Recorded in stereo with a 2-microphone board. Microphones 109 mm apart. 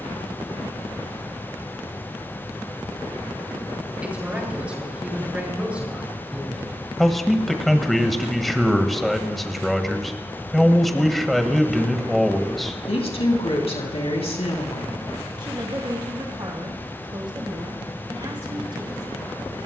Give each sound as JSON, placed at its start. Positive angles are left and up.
{"t": 4.0, "sound": "a woman speaking", "side_deg": -10, "distance_m": 6.0}
{"t": 7.0, "sound": "a man speaking", "side_deg": 0, "distance_m": 1.4}
{"t": 12.9, "sound": "a woman speaking", "side_deg": 70, "distance_m": 2.5}
{"t": 15.4, "sound": "a woman speaking", "side_deg": -45, "distance_m": 2.5}